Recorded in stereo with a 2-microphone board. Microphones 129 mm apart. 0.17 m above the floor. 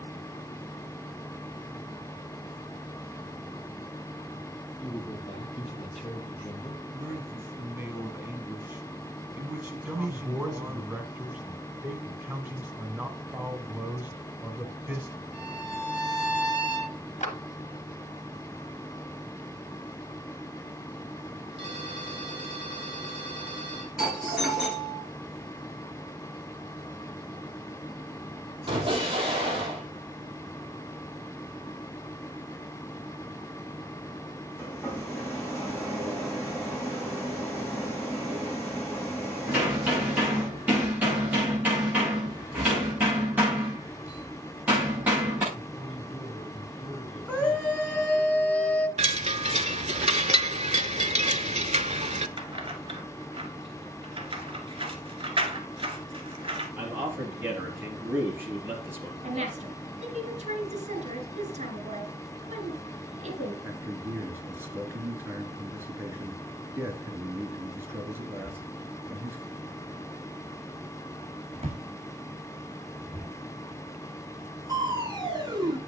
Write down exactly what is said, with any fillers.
There is this mail of anguish in which dummy boards of directors and fake accountants are not foul blows of the fist. To get her a kangaroo if she would let this one. And master, thinking of turning dissenter at his time of life. When, if it... After years of skulking and tired from dissipation, death had relieved him of his troubles at last, and his...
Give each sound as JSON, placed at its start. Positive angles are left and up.
{"t": 4.8, "sound": "a man speaking", "side_deg": 45, "distance_m": 4.0}
{"t": 6.9, "sound": "a man speaking", "side_deg": -15, "distance_m": 1.2}
{"t": 9.8, "sound": "a man speaking", "side_deg": -10, "distance_m": 1.0}
{"t": 15.3, "sound": "a violin", "side_deg": -5, "distance_m": 3.5}
{"t": 17.2, "sound": "a clap", "side_deg": 60, "distance_m": 2.5}
{"t": 21.6, "sound": "a ringtone", "side_deg": -45, "distance_m": 3.0}
{"t": 24.0, "sound": "a doorbell", "side_deg": -5, "distance_m": 4.5}
{"t": 28.7, "sound": "an explosion", "side_deg": -35, "distance_m": 4.0}
{"t": 34.6, "sound": "a hair dryer", "side_deg": 15, "distance_m": 7.0}
{"t": 39.5, "sound": "hammering", "side_deg": -10, "distance_m": 7.0}
{"t": 45.5, "sound": "a man speaking", "side_deg": 55, "distance_m": 2.0}
{"t": 47.3, "sound": "a scream", "side_deg": 10, "distance_m": 1.7}
{"t": 49.0, "sound": "a chime", "side_deg": -55, "distance_m": 0.5}
{"t": 52.4, "sound": "keys jangling", "side_deg": -40, "distance_m": 1.7}
{"t": 56.8, "sound": "a man speaking", "side_deg": -15, "distance_m": 3.0}
{"t": 59.2, "sound": "a woman speaking", "side_deg": -55, "distance_m": 3.0}
{"t": 63.6, "sound": "a man speaking", "side_deg": -20, "distance_m": 2.5}
{"t": 68.5, "sound": "a thud", "side_deg": -45, "distance_m": 2.0}
{"t": 74.7, "sound": "crushing", "side_deg": -30, "distance_m": 1.8}